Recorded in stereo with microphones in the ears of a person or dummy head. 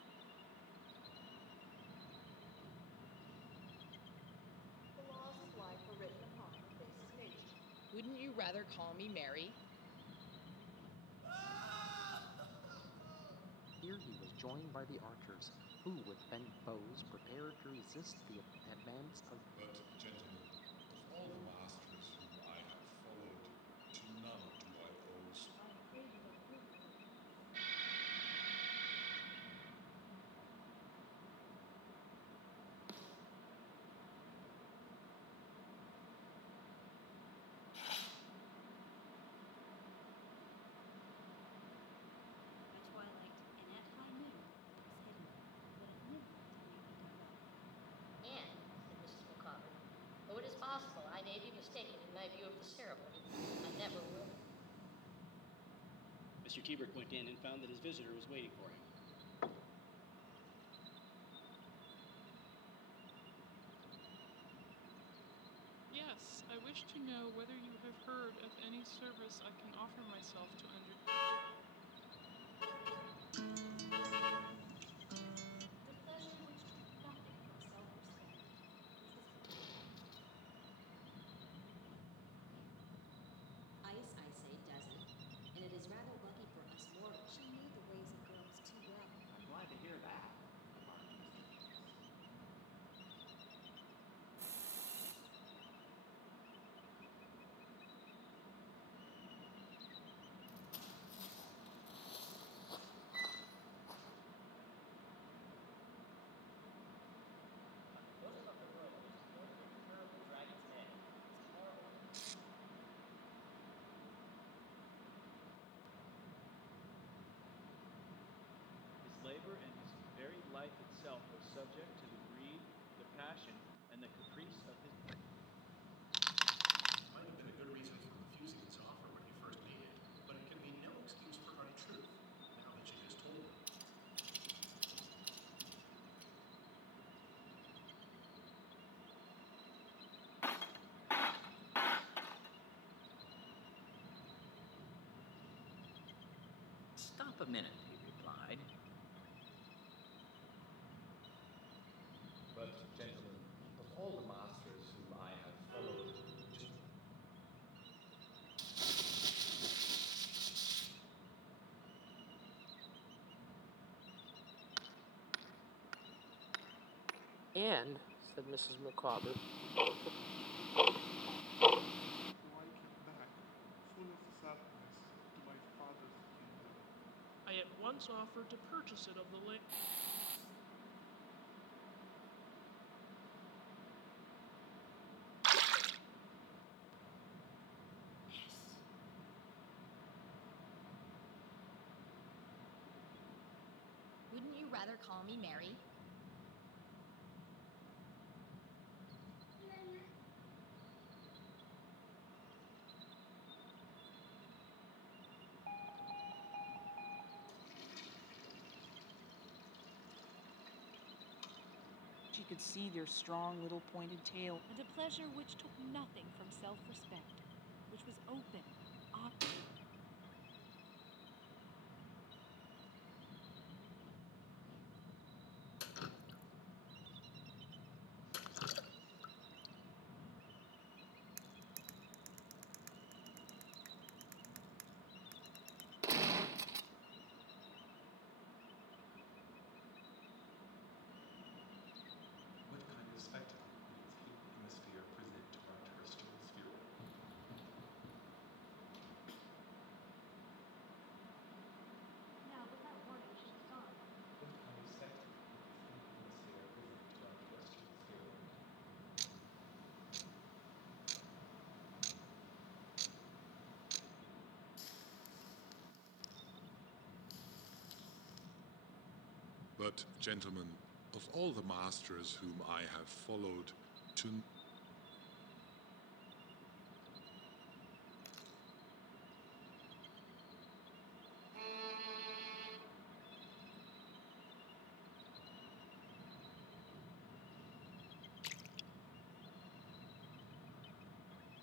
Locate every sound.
5.0 s a woman speaking: 15° left (ahead or behind), 6.5 m
7.9 s a woman speaking: 45° left (ahead or behind), 1.1 m
11.2 s crying: 70° right (ahead or behind), 7 m
13.8 s a man speaking: 20° left (ahead or behind), 1.3 m
19.5 s a man speaking: 40° right (ahead or behind), 8.5 m
25.6 s a woman speaking: 40° left (ahead or behind), 3.5 m
27.5 s an alarm: 40° right (ahead or behind), 5 m
32.9 s a snare drum: 10° right (ahead or behind), 3.5 m
37.7 s tearing paper: 30° left (ahead or behind), 1.8 m
42.7 s a woman speaking: 85° left, 3.5 m
48.2 s a woman speaking: 5° right (ahead or behind), 7.5 m
53.2 s breathing: 50° right (ahead or behind), 7 m
56.4 s a man speaking: 45° left (ahead or behind), 2.5 m
59.4 s knocking: 60° left (ahead or behind), 1.2 m
65.9 s a woman speaking: 70° right (ahead or behind), 0.7 m
71.1 s a car horn: 50° left (ahead or behind), 8 m
73.3 s a guitar: 75° right (ahead or behind), 1.0 m
75.8 s a woman speaking: 35° right (ahead or behind), 7 m
79.4 s a gunshot: 30° left (ahead or behind), 4 m
83.8 s a woman speaking: 55° right (ahead or behind), 3.5 m
87.3 s a woman speaking: 85° left, 4 m
89.3 s a man speaking: 40° left (ahead or behind), 3.5 m
94.4 s a hiss: 20° right (ahead or behind), 1.9 m
100.5 s footsteps: 45° left (ahead or behind), 3 m; by 104.1 s 10° left (ahead or behind), 3.5 m
103.1 s a violin: 10° right (ahead or behind), 3.5 m
108.0 s a man speaking: 40° right (ahead or behind), 9.5 m
112.1 s tape being pulled: 50° right (ahead or behind), 1.8 m
119.0 s a man speaking: 5° right (ahead or behind), 2.0 m
125.0 s ticking: 5° right (ahead or behind), 0.6 m
127.1 s a man speaking: 85° right, 9 m
133.7 s scissors: 5° right (ahead or behind), 3.5 m
140.4 s breaking glass: 10° left (ahead or behind), 1.6 m
147.0 s a man speaking: 60° left (ahead or behind), 1.8 m
152.5 s a man speaking: 5° right (ahead or behind), 6.5 m
155.7 s a piano: 80° right, 3 m
158.6 s crumpling: 20° right (ahead or behind), 3.5 m
164.8 s hammering: 70° right (ahead or behind), 2 m
167.6 s a woman speaking: 10° right (ahead or behind), 0.5 m
169.1 s ticking: 10° left (ahead or behind), 0.6 m
172.4 s a man speaking: 40° left (ahead or behind), 4 m
177.5 s a woman speaking: 65° right (ahead or behind), 1.7 m
179.7 s a hiss: 10° right (ahead or behind), 1.3 m
185.4 s a splash: 60° right (ahead or behind), 0.7 m
188.3 s whispering: 75° left (ahead or behind), 3 m
194.3 s a woman speaking: 80° right, 1.3 m
199.6 s a child speaking: 50° left (ahead or behind), 4.5 m
205.7 s an alarm: 50° right (ahead or behind), 3.5 m
207.5 s a toilet flushing: 60° left (ahead or behind), 4.5 m
212.3 s a woman speaking: 15° left (ahead or behind), 0.8 m
214.7 s a woman speaking: 40° right (ahead or behind), 0.6 m
219.4 s a door slam: 55° right (ahead or behind), 2.5 m
225.8 s dripping: 80° left, 1.2 m
231.4 s cutlery clinking: 55° right (ahead or behind), 2 m
236.0 s a gunshot: 15° right (ahead or behind), 1.1 m
242.7 s a man speaking: 70° left (ahead or behind), 8.5 m
246.9 s running footsteps: 25° left (ahead or behind), 3 m; by 249.2 s 35° left (ahead or behind), 4 m
249.3 s a snare drum: 40° left (ahead or behind), 3.5 m
252.4 s a woman speaking: 10° right (ahead or behind), 9.5 m
254.4 s a man speaking: 50° left (ahead or behind), 6.5 m
259.2 s ticking: 55° right (ahead or behind), 0.7 m
264.8 s frying: 70° left (ahead or behind), 4 m
269.8 s a man speaking: 60° right (ahead or behind), 0.6 m
278.2 s a finger snap: 15° left (ahead or behind), 6 m
281.5 s a violin: 45° right (ahead or behind), 4.5 m
288.4 s a splash: 70° left (ahead or behind), 0.8 m